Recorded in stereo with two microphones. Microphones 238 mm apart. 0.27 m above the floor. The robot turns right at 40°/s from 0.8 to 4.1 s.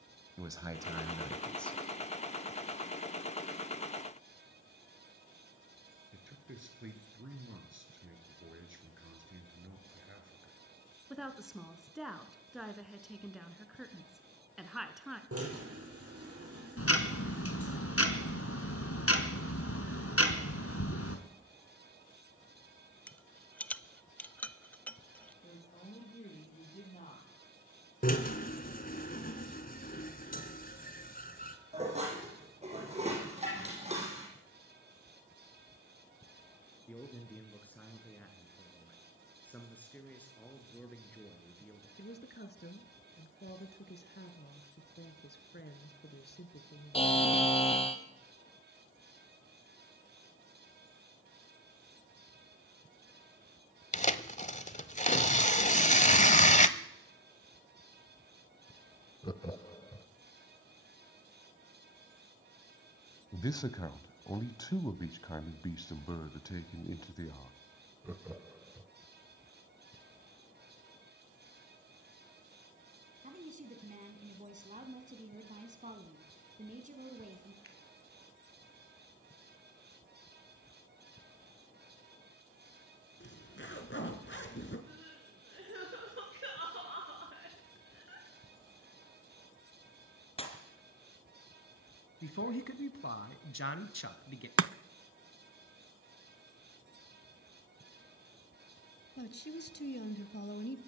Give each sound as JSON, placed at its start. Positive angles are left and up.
{"t": 0.4, "sound": "a man speaking", "azimuth_deg": -25, "distance_m": 1.3}
{"t": 6.1, "sound": "a man speaking", "side_deg": -55, "distance_m": 4.0}
{"t": 11.1, "sound": "a woman speaking", "side_deg": 0, "distance_m": 3.0}
{"t": 15.3, "sound": "a drill", "side_deg": -75, "distance_m": 8.5}
{"t": 16.8, "sound": "ticking", "side_deg": 65, "distance_m": 2.5}
{"t": 23.1, "sound": "a rattle", "side_deg": 5, "distance_m": 0.6}
{"t": 25.4, "sound": "a woman speaking", "side_deg": 25, "distance_m": 9.5}
{"t": 28.0, "sound": "a drill", "side_deg": 35, "distance_m": 2.5}
{"t": 31.7, "sound": "dishes clattering", "side_deg": -25, "distance_m": 7.0}
{"t": 36.9, "sound": "a man speaking", "side_deg": 5, "distance_m": 4.5}
{"t": 42.0, "sound": "a woman speaking", "side_deg": 45, "distance_m": 3.0}
{"t": 46.9, "sound": "a buzzer", "side_deg": 25, "distance_m": 2.5}
{"t": 53.9, "sound": "tearing paper", "side_deg": 30, "distance_m": 1.2}
{"t": 59.2, "sound": "laughter", "side_deg": 20, "distance_m": 1.1}
{"t": 63.3, "sound": "a man speaking", "side_deg": 15, "distance_m": 1.2}
{"t": 68.0, "sound": "laughter", "side_deg": -10, "distance_m": 1.3}
{"t": 73.2, "sound": "a woman speaking", "side_deg": -30, "distance_m": 3.0}
{"t": 77.6, "sound": "a finger snap", "side_deg": 65, "distance_m": 3.5}
{"t": 83.2, "sound": "a zipper", "side_deg": 50, "distance_m": 3.5}
{"t": 84.9, "sound": "crying", "side_deg": -50, "distance_m": 8.5}
{"t": 90.4, "sound": "a pop", "side_deg": 25, "distance_m": 3.5}
{"t": 92.2, "sound": "a man speaking", "side_deg": 55, "distance_m": 1.7}
{"t": 94.6, "sound": "chopping", "side_deg": -65, "distance_m": 0.5}
{"t": 99.2, "sound": "a woman speaking", "side_deg": 45, "distance_m": 1.4}